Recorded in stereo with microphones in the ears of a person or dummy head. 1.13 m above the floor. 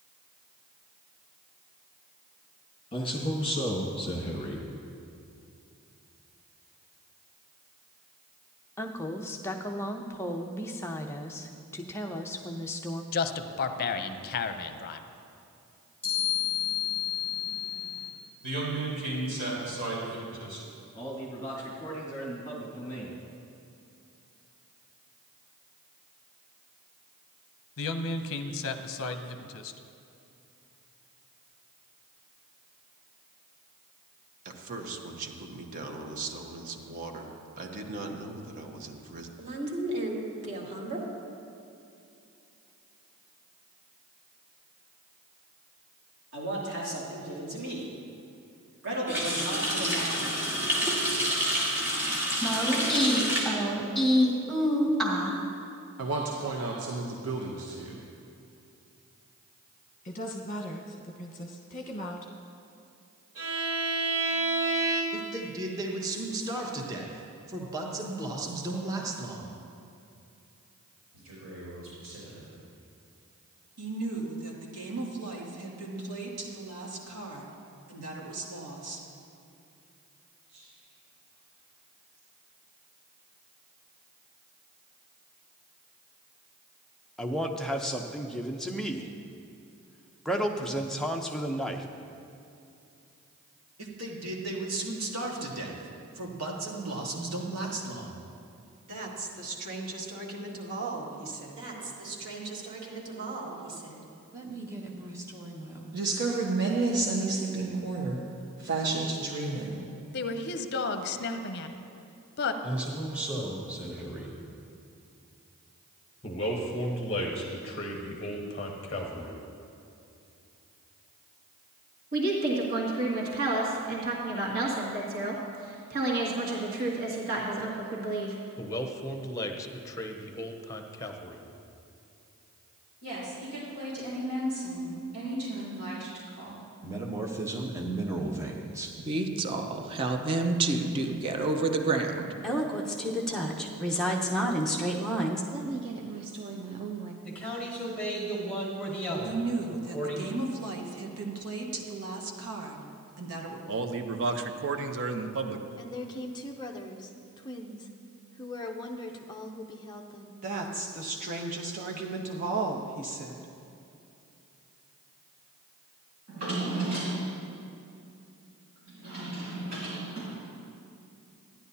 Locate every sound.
2.9 s a man speaking: 25° left (ahead or behind), 1.6 m
8.8 s a woman speaking: 15° left (ahead or behind), 0.6 m
13.1 s a man speaking: 50° left (ahead or behind), 0.6 m
16.0 s a chime: 10° left (ahead or behind), 2 m
18.4 s a man speaking: 60° right (ahead or behind), 4 m
20.9 s a man speaking: 15° left (ahead or behind), 2.5 m
27.8 s a man speaking: 70° left (ahead or behind), 0.6 m
34.5 s a man speaking: 45° right (ahead or behind), 1.2 m
39.4 s a woman speaking: 40° right (ahead or behind), 1.7 m
46.3 s a man speaking: 60° right (ahead or behind), 2.5 m
49.1 s a running tap: 10° right (ahead or behind), 1.4 m
52.4 s a woman speaking: centre (ahead or behind), 1.7 m
56.0 s a man speaking: 75° right (ahead or behind), 0.9 m
60.0 s a woman speaking: 35° left (ahead or behind), 1.1 m
63.4 s a violin: 90° right, 2.5 m
65.1 s a man speaking: 20° right (ahead or behind), 1.3 m
71.1 s a man speaking: 85° right, 4 m
73.8 s a woman speaking: 80° right, 2.5 m
80.5 s whispering: 85° right, 1.8 m
87.2 s a man speaking: 5° left (ahead or behind), 0.6 m
93.8 s a man speaking: 80° right, 1.6 m
98.9 s a woman speaking: 50° right (ahead or behind), 2.0 m
101.6 s a woman speaking: 65° right (ahead or behind), 2.5 m
104.3 s a woman speaking: 15° right (ahead or behind), 1.1 m
105.9 s a woman speaking: 55° right (ahead or behind), 1.2 m
110.1 s a woman speaking: 55° left (ahead or behind), 0.6 m
112.6 s a man speaking: 5° right (ahead or behind), 1.4 m
116.2 s a man speaking: 30° left (ahead or behind), 0.9 m
122.1 s a woman speaking: 50° right (ahead or behind), 1.8 m
128.6 s a man speaking: 20° left (ahead or behind), 0.8 m
133.0 s a woman speaking: 85° right, 2.5 m
136.8 s a man speaking: 15° right (ahead or behind), 0.9 m
139.0 s a woman speaking: 30° right (ahead or behind), 0.8 m
142.4 s a woman speaking: centre (ahead or behind), 0.9 m
145.5 s a woman speaking: 35° right (ahead or behind), 0.7 m
147.2 s a man speaking: 5° left (ahead or behind), 2.0 m
149.2 s a woman speaking: 80° right, 1.4 m
153.7 s a man speaking: 65° right (ahead or behind), 0.8 m
155.8 s a woman speaking: 20° left (ahead or behind), 0.6 m
160.4 s a woman speaking: 40° right (ahead or behind), 1.0 m
166.3 s a drawer: 45° right (ahead or behind), 3.5 m